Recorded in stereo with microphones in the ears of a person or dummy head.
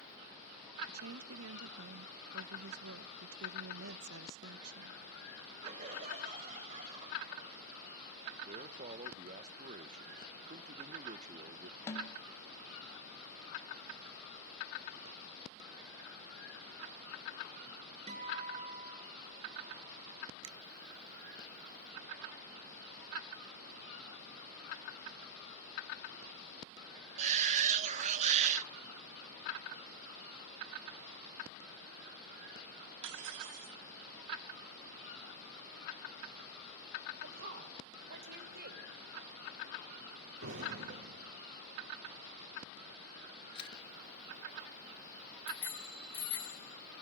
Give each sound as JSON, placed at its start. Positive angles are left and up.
{"t": 0.9, "sound": "a woman speaking", "side_deg": -75, "distance_m": 1.0}
{"t": 5.6, "sound": "laughter", "side_deg": -40, "distance_m": 6.0}
{"t": 8.4, "sound": "a man speaking", "side_deg": -30, "distance_m": 0.8}
{"t": 11.9, "sound": "a snare drum", "side_deg": 15, "distance_m": 3.0}
{"t": 18.1, "sound": "a guitar", "side_deg": -40, "distance_m": 5.0}
{"t": 20.4, "sound": "a finger snap", "side_deg": -80, "distance_m": 0.6}
{"t": 27.2, "sound": "a shout", "side_deg": -40, "distance_m": 1.2}
{"t": 33.0, "sound": "cutlery clinking", "side_deg": -75, "distance_m": 1.8}
{"t": 37.2, "sound": "a woman speaking", "side_deg": -55, "distance_m": 5.0}
{"t": 40.4, "sound": "an explosion", "side_deg": -60, "distance_m": 3.5}
{"t": 43.5, "sound": "a camera shutter", "side_deg": 25, "distance_m": 1.3}
{"t": 45.5, "sound": "a bicycle bell", "side_deg": 35, "distance_m": 4.5}